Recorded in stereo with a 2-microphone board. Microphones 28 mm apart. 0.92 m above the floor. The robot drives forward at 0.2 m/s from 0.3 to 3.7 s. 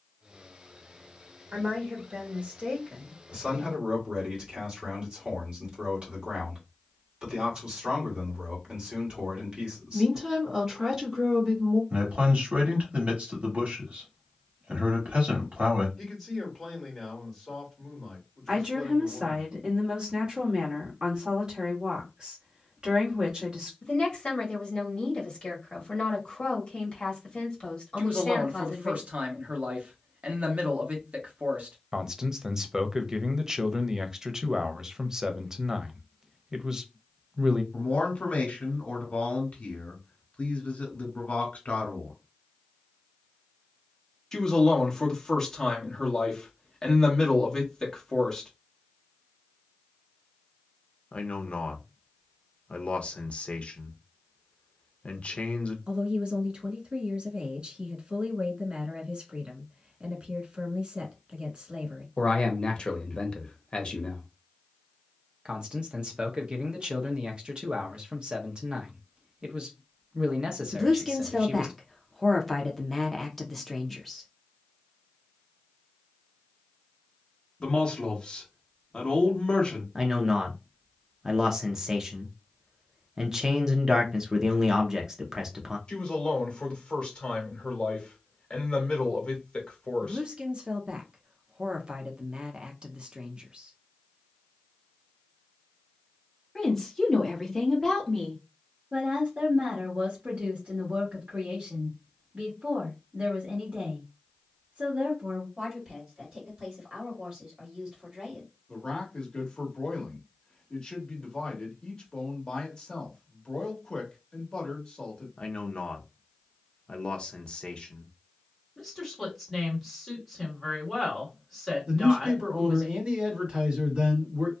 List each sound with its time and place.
1.5 s a woman speaking: 55° right (ahead or behind), 1.6 m; by 3.2 s 50° right (ahead or behind), 1.7 m
3.3 s a man speaking: 40° right (ahead or behind), 1.7 m
9.9 s a woman speaking: 25° right (ahead or behind), 1.6 m
11.9 s a man speaking: 70° right (ahead or behind), 1.2 m
16.0 s a man speaking: 5° left (ahead or behind), 1.8 m
18.5 s a woman speaking: 35° right (ahead or behind), 1.6 m
23.8 s a woman speaking: 35° left (ahead or behind), 1.3 m
28.0 s a man speaking: 70° right (ahead or behind), 0.9 m
31.9 s a man speaking: 20° right (ahead or behind), 0.5 m
37.7 s a man speaking: 55° left (ahead or behind), 1.3 m
44.3 s a man speaking: 15° left (ahead or behind), 1.0 m
51.1 s a man speaking: 45° left (ahead or behind), 0.6 m
55.9 s a woman speaking: 40° right (ahead or behind), 1.1 m
62.2 s a man speaking: 30° left (ahead or behind), 0.7 m
65.5 s a man speaking: 40° right (ahead or behind), 0.7 m
70.7 s a woman speaking: centre (ahead or behind), 0.5 m
77.6 s a man speaking: 25° left (ahead or behind), 1.1 m
80.0 s a man speaking: 20° right (ahead or behind), 0.5 m
85.9 s a man speaking: 35° left (ahead or behind), 1.3 m
90.0 s a woman speaking: 40° right (ahead or behind), 0.5 m
96.5 s a woman speaking: 10° left (ahead or behind), 1.0 m
98.9 s a woman speaking: 60° right (ahead or behind), 1.2 m
105.6 s a woman speaking: 35° right (ahead or behind), 1.8 m
108.7 s a man speaking: 25° left (ahead or behind), 1.3 m
115.4 s a man speaking: 35° left (ahead or behind), 0.6 m
118.8 s a woman speaking: centre (ahead or behind), 1.8 m
121.9 s a man speaking: 50° right (ahead or behind), 2 m